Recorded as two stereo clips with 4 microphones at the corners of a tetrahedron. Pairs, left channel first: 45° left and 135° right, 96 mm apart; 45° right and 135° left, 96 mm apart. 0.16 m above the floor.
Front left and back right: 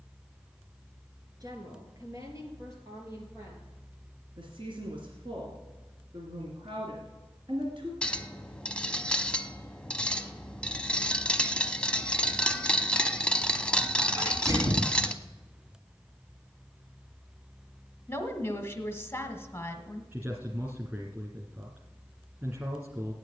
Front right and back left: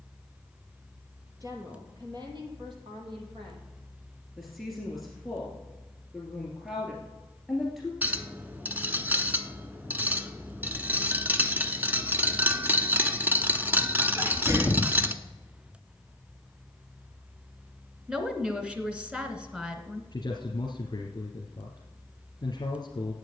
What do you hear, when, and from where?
1.4 s a woman speaking: 175° right, 2.5 m; by 3.7 s 165° left, 5 m
4.4 s a woman speaking: 135° right, 2 m
8.0 s a clink: 110° left, 0.7 m
14.2 s a sneeze: 175° right, 1.7 m
18.1 s a woman speaking: 70° left, 1.3 m
20.1 s a man speaking: 70° right, 2 m